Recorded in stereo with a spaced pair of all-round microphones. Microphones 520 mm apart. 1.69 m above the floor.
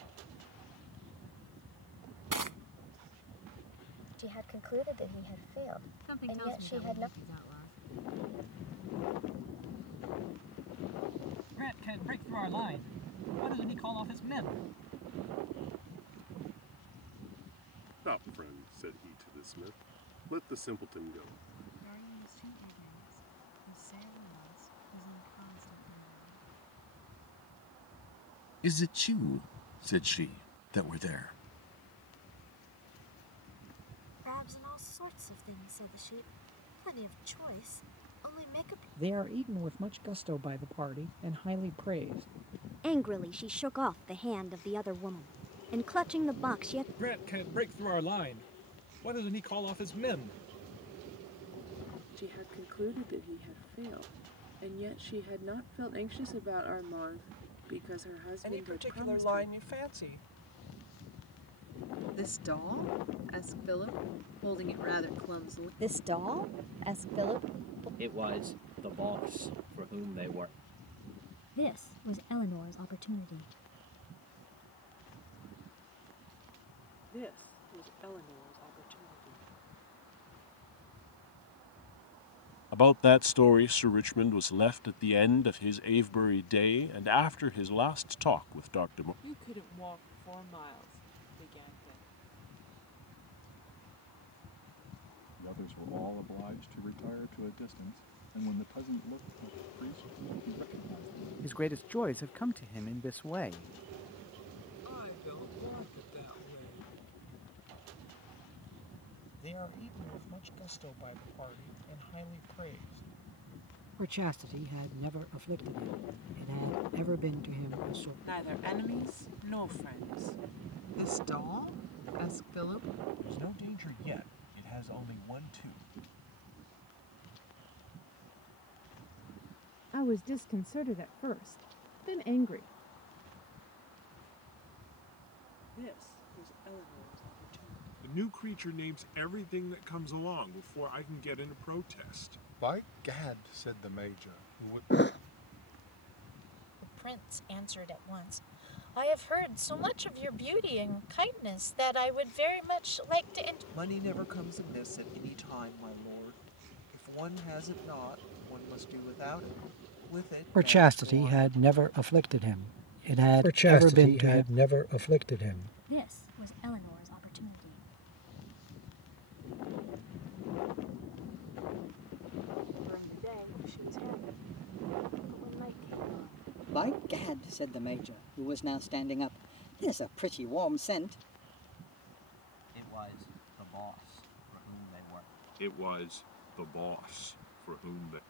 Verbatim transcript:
She had concluded that he had failed, Something and yet she had not. Grant can't break through our line. Why doesn't he call off his men? Stop, friend, said he to the smith. Let the simpleton go. Guarding his two evenings, the sailor was in constant memory. Is it you, said she, that were there? Crabs and all sorts of things, said the sheep. Plenty of choice. Only make a... They are eaten with much gusto by the party and highly praised. Angrily she shook off the hand of the other woman, and clutching the box yet... Grant can't break through our line. Why doesn't he call off his men? She had concluded that he had failed, and yet she had not felt anxious about Armand because her husband Any particular had line her. You fancy? This doll? Asked Philip, holding it rather clumsily. This doll? Asked Philip. It was the boss for whom they worked. This was Eleanor's opportunity. This was Eleanor's opportunity. About that story, Sir Richmond was left at the end of his Avebury day, and after his last talk with Doctor Mo... You couldn't walk four miles, began Dick. The others were all obliged to retire to a distance, and when the peasant looked at the priest, he recognized him. His greatest joys have come to him in this way. I don't want it that way. They are eaten with much gusto by the party and highly praised. For chastity had never afflicted him. It had ever been to him a sort. Neither enemies nor friends. This doll? Asked Philip. There's no danger yet. It has only one tooth. I was disconcerted at first, then angry. This was Eleanor's opportunity. The new creature names everything that comes along before I can get in a protest. By gad, said the major, who would... The prince answered at once. I have heard so much of your beauty and kindness that I would very much like to... Ent Money never comes amiss at any time, my lord. If one has it not, one must do without it. With it, for chastity had never afflicted him. It had for ever been to had him. never afflicted him. This was Eleanor's opportunity. During the day, she was happy. But when night came on... By gad, said the major, who was now standing up. There's a pretty warm scent. It was the boss for whom they worked. It was the boss for whom they...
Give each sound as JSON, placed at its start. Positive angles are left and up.
{"t": 2.3, "sound": "crushing", "side_deg": -35}
{"t": 4.2, "sound": "a woman speaking", "side_deg": 70}
{"t": 6.1, "sound": "a woman speaking", "side_deg": 85}
{"t": 11.6, "sound": "a man speaking", "side_deg": 50}
{"t": 18.1, "sound": "a man speaking", "side_deg": -25}
{"t": 21.8, "sound": "a woman speaking", "side_deg": 65}
{"t": 28.6, "sound": "a man speaking", "side_deg": 50}
{"t": 34.2, "sound": "a woman speaking", "side_deg": 35}
{"t": 39.0, "sound": "a man speaking", "side_deg": -10}
{"t": 42.8, "sound": "a woman speaking", "side_deg": 0}
{"t": 47.0, "sound": "a man speaking", "side_deg": 15}
{"t": 52.2, "sound": "a woman speaking", "side_deg": -25}
{"t": 58.4, "sound": "a woman speaking", "side_deg": 65}
{"t": 62.2, "sound": "a woman speaking", "side_deg": 30}
{"t": 65.8, "sound": "a woman speaking", "side_deg": -10}
{"t": 68.0, "sound": "a man speaking", "side_deg": -15}
{"t": 71.6, "sound": "a woman speaking", "side_deg": 35}
{"t": 77.1, "sound": "a woman speaking", "side_deg": 5}
{"t": 82.7, "sound": "a man speaking", "side_deg": 50}
{"t": 89.2, "sound": "a woman speaking", "side_deg": 10}
{"t": 95.4, "sound": "a man speaking", "side_deg": 65}
{"t": 101.4, "sound": "a man speaking", "side_deg": 5}
{"t": 104.8, "sound": "a woman speaking", "side_deg": 35}
{"t": 109.4, "sound": "a man speaking", "side_deg": 10}
{"t": 114.0, "sound": "a man speaking", "side_deg": -35}
{"t": 118.2, "sound": "a woman speaking", "side_deg": 55}
{"t": 121.0, "sound": "a woman speaking", "side_deg": 85}
{"t": 123.2, "sound": "a man speaking", "side_deg": 55}
{"t": 129.9, "sound": "a woman speaking", "side_deg": 15}
{"t": 135.8, "sound": "a woman speaking", "side_deg": 20}
{"t": 138.0, "sound": "a man speaking", "side_deg": 30}
{"t": 142.6, "sound": "a man speaking", "side_deg": 75}
{"t": 144.9, "sound": "a thud", "side_deg": 20}
{"t": 146.8, "sound": "a woman speaking", "side_deg": 80}
{"t": 153.7, "sound": "a woman speaking", "side_deg": 75}
{"t": 160.6, "sound": "a man speaking", "side_deg": -60}
{"t": 163.4, "sound": "a man speaking", "side_deg": 20}
{"t": 165.9, "sound": "a woman speaking", "side_deg": 40}
{"t": 172.9, "sound": "a woman speaking", "side_deg": 85}
{"t": 176.7, "sound": "a man speaking", "side_deg": 10}
{"t": 182.7, "sound": "a man speaking", "side_deg": 85}
{"t": 185.6, "sound": "a man speaking", "side_deg": 35}